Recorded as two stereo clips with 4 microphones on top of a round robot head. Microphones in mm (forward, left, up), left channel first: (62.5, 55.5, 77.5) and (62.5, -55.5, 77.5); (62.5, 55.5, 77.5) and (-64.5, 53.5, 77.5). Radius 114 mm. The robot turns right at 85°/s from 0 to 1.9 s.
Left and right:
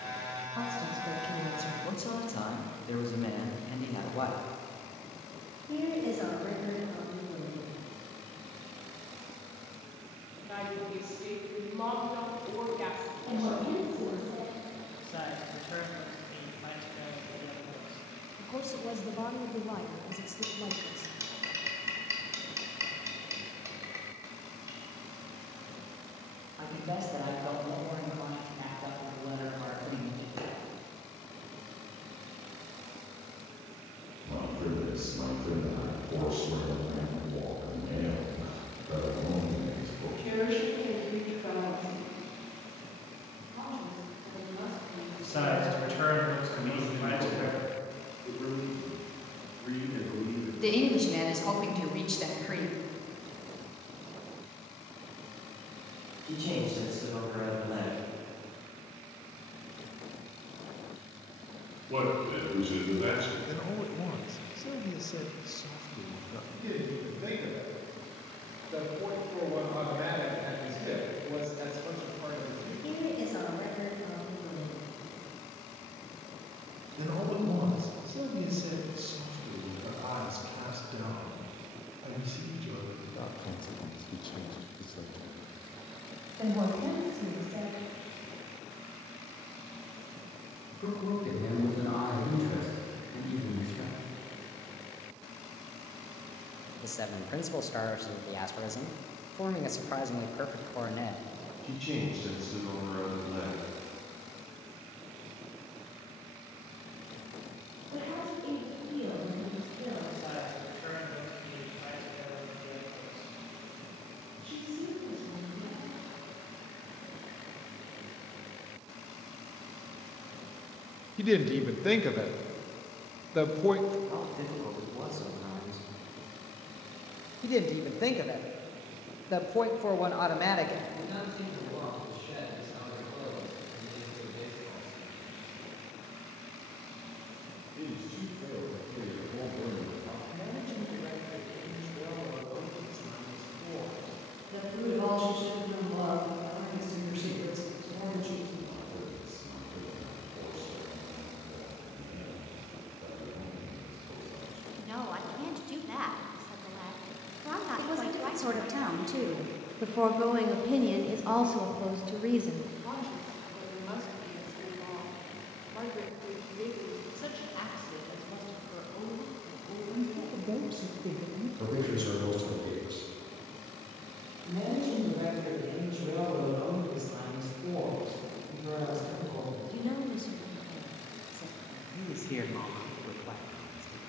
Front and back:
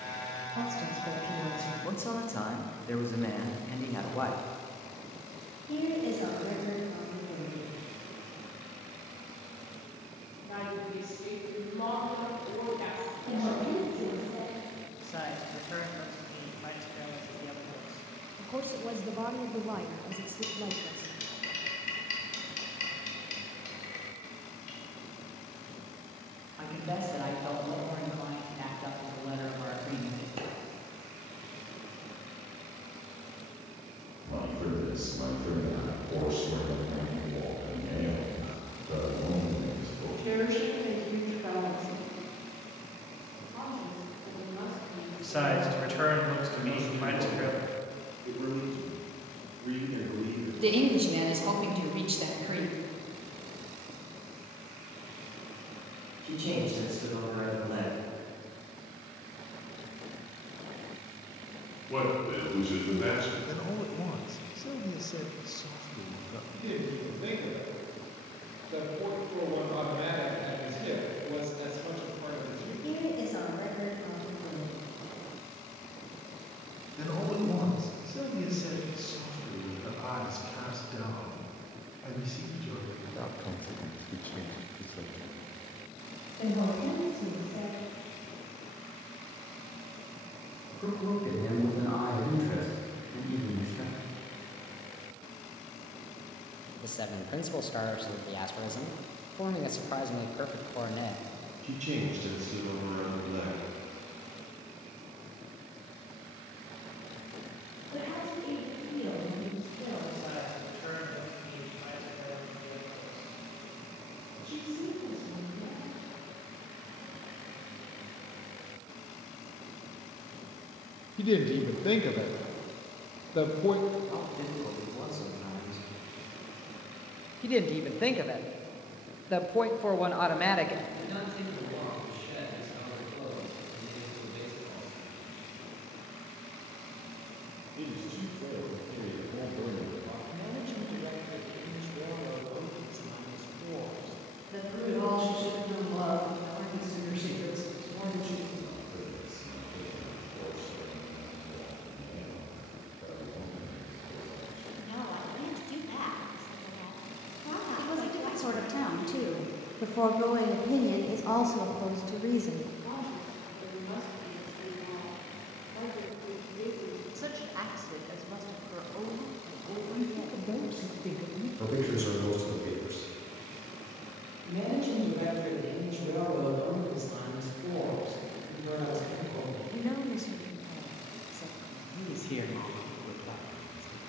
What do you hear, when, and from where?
0.5 s a woman speaking: 175° right, 0.9 m; by 1.7 s 70° right, 0.9 m
1.8 s a man speaking: 65° left, 1.0 m; by 4.4 s 70° left, 1.0 m
5.7 s a woman speaking: 25° left, 1.8 m
10.4 s a woman speaking: 10° left, 1.4 m
13.2 s a woman speaking: 95° right, 2.5 m
15.0 s a man speaking: 60° left, 0.8 m
18.4 s a woman speaking: 120° left, 0.6 m
20.1 s cutlery clinking: 25° right, 0.9 m
26.6 s a man speaking: 115° right, 1.2 m
30.4 s a clap: 145° right, 1.0 m
34.2 s a man speaking: 125° right, 2.5 m
40.2 s a woman speaking: 120° left, 2.0 m
43.5 s a woman speaking: 105° right, 2 m
45.2 s a man speaking: 90° left, 1.5 m
46.5 s a man speaking: 155° left, 1.5 m
50.6 s a woman speaking: 175° left, 1.0 m
56.2 s a man speaking: 145° right, 2 m
61.9 s a man speaking: 85° right, 2 m
63.5 s a man speaking: 50° left, 0.6 m
66.5 s a woman speaking: 155° right, 1.3 m
72.8 s a woman speaking: 50° left, 1.7 m
77.0 s a man speaking: 85° right, 1.2 m
83.0 s a man speaking: 75° left, 0.8 m
86.4 s a woman speaking: 30° right, 1.5 m
90.8 s a man speaking: 70° left, 2.5 m
96.8 s a man speaking: 40° left, 0.6 m
101.6 s a man speaking: straight behind, 0.9 m
107.9 s a woman speaking: 90° right, 2.5 m
110.1 s a man speaking: 40° left, 2.5 m
114.4 s a woman speaking: 120° right, 2 m
121.2 s a woman speaking: straight ahead, 0.5 m
124.1 s a man speaking: 45° right, 1.1 m
127.4 s a woman speaking: 70° left, 0.5 m
130.9 s a man speaking: 145° right, 2 m
137.8 s a man speaking: 165° right, 1.0 m
140.3 s a woman speaking: 170° left, 1.1 m
144.5 s a woman speaking: 95° right, 1.3 m
148.6 s a man speaking: 70° right, 1.9 m
154.8 s a woman speaking: 10° right, 0.9 m
157.8 s a woman speaking: 45° right, 0.7 m
159.8 s a woman speaking: 20° right, 0.8 m
162.8 s a woman speaking: 5° left, 1.6 m
167.2 s a woman speaking: 125° left, 0.9 m
169.9 s a woman speaking: 75° right, 0.6 m
171.6 s a man speaking: 120° right, 1.4 m
174.4 s a woman speaking: 145° right, 1.7 m
179.7 s a woman speaking: 65° left, 0.9 m
181.9 s a woman speaking: 25° left, 0.8 m